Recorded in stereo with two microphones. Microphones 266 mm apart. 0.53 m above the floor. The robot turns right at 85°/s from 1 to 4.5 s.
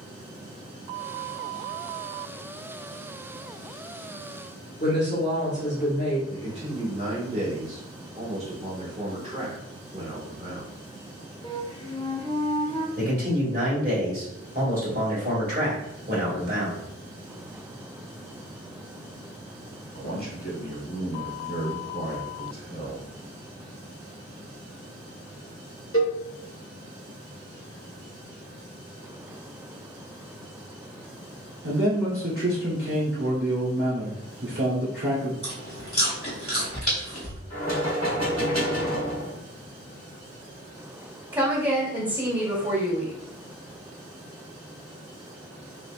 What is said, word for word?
When this allowance has been made. They continued nine days, almost upon their former track, went out and bound. They continued nine days, almost upon their former track, went out and bound. I want you to get in your room very quiet as hell. And then when Sir Tristram came toward the old manor, he found the track of... Come again and see me before you leave.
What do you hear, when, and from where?
4.8 s a woman speaking: 40° left (ahead or behind), 1.9 m
6.3 s a man speaking: 25° right (ahead or behind), 1.4 m
11.4 s a flute: 20° left (ahead or behind), 1.1 m
13.0 s a man speaking: 35° right (ahead or behind), 2.5 m
19.9 s a man speaking: 35° left (ahead or behind), 2 m
25.9 s a cowbell: 50° left (ahead or behind), 1.9 m
31.6 s a man speaking: 50° right (ahead or behind), 1.7 m
35.4 s chewing: 55° left (ahead or behind), 2.5 m
37.5 s knocking: 70° left (ahead or behind), 2.5 m
41.3 s a woman speaking: 15° right (ahead or behind), 2 m